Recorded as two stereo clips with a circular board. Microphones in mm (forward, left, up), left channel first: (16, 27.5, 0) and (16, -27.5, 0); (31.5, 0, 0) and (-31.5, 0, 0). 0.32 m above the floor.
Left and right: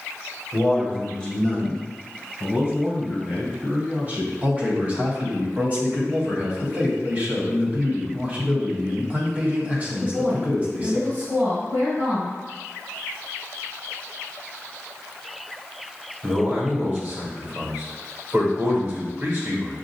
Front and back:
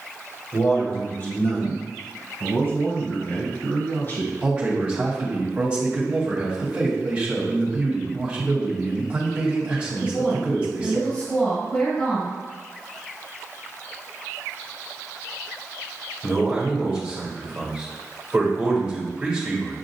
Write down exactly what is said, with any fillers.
Water was none. Full of wonder and curiosity, all Drapers have to be, or else they could never have the faith they show in the beauty, washability, and unfading excellence of the goods they sell. Little squaw, where gone? No animals are sacrificed, for according to the priestly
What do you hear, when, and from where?
0.5 s a man speaking: 25° left, 1.7 m
2.4 s a man speaking: 40° right, 1.9 m
4.4 s a man speaking: 120° right, 1.4 m
10.0 s a woman speaking: 55° right, 1.6 m
16.2 s a man speaking: 125° right, 1.3 m